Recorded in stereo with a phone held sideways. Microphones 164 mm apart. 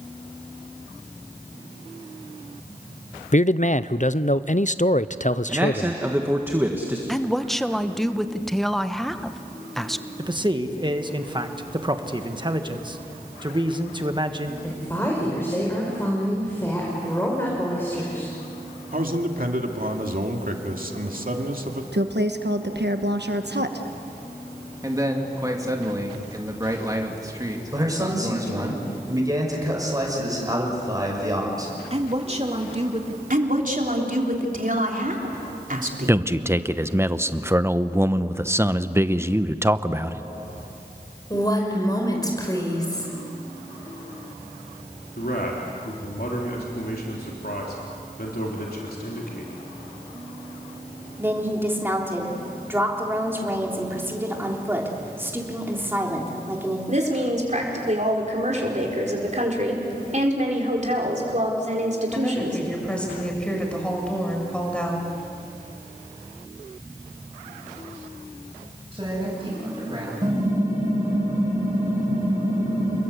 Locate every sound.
3.3 s a man speaking: 45° left (ahead or behind), 0.5 m
5.5 s a man speaking: 10° right (ahead or behind), 1.6 m
7.1 s a woman speaking: centre (ahead or behind), 1.0 m
10.2 s a man speaking: 25° right (ahead or behind), 1.5 m
14.6 s a woman speaking: 15° left (ahead or behind), 4.5 m
18.9 s a man speaking: 55° right (ahead or behind), 2.5 m
21.9 s a woman speaking: 80° right, 1.2 m
24.8 s a man speaking: 20° right (ahead or behind), 2.5 m
27.7 s a man speaking: 20° right (ahead or behind), 6.5 m
31.9 s a woman speaking: 40° right (ahead or behind), 3 m
33.3 s a woman speaking: 55° right (ahead or behind), 3.5 m
36.1 s a man speaking: 15° right (ahead or behind), 0.8 m
41.3 s a woman speaking: 20° left (ahead or behind), 5.5 m
45.2 s a man speaking: 65° left (ahead or behind), 3.5 m
51.2 s a woman speaking: 15° right (ahead or behind), 3.5 m
56.9 s a woman speaking: 45° right (ahead or behind), 4.5 m
62.1 s a woman speaking: 5° left (ahead or behind), 5.5 m
68.9 s a man speaking: 20° right (ahead or behind), 9 m
70.2 s typing on a keyboard: 20° right (ahead or behind), 8.5 m